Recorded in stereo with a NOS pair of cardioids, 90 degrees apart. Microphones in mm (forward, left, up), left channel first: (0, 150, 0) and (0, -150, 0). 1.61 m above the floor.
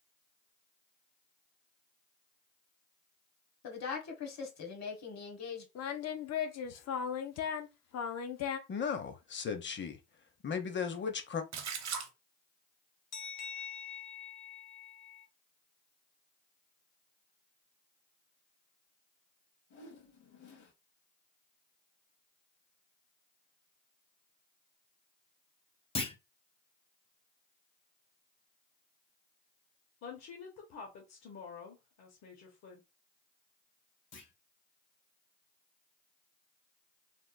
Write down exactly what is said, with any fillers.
But the doctor persisted in making the engagement. London Bridge is falling down, falling down. No, said she. Maybe there's witchcraft. Lunching at the Poppets tomorrow? Asked Major Flynn.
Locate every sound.
3.6 s a woman speaking: 60° left, 1.4 m
5.8 s singing: 60° left, 0.6 m
8.7 s a man speaking: 40° left, 0.7 m
11.5 s a splash: 70° right, 0.8 m
13.1 s a bell: 55° left, 1.1 m
19.7 s a whoosh: 70° left, 1.7 m
25.9 s a clunk: 20° left, 0.6 m
30.0 s a woman speaking: 60° left, 1.0 m
34.1 s a clunk: 70° left, 1.5 m